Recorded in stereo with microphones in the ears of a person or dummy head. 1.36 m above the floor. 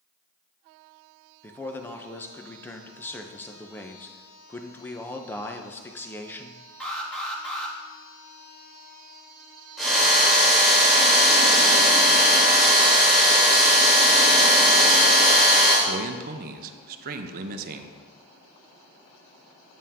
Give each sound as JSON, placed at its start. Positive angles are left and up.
{"t": 1.4, "sound": "a man speaking", "side_deg": 10, "distance_m": 0.9}
{"t": 6.8, "sound": "an alarm", "side_deg": 0, "distance_m": 2.0}
{"t": 9.8, "sound": "a drill", "side_deg": 5, "distance_m": 3.0}
{"t": 15.9, "sound": "a man speaking", "side_deg": -50, "distance_m": 0.7}